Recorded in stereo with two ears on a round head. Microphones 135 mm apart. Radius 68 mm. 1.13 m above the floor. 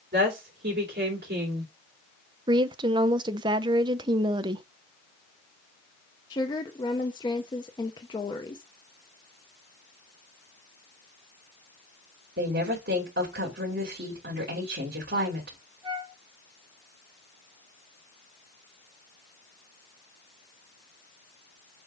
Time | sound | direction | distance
0.1 | a woman speaking | 70° right (ahead or behind) | 3 m
2.5 | a woman speaking | 30° right (ahead or behind) | 0.6 m
6.3 | a woman speaking | 30° left (ahead or behind) | 0.8 m
12.4 | a woman speaking | 75° right (ahead or behind) | 2.5 m
15.8 | a flute | 30° right (ahead or behind) | 3 m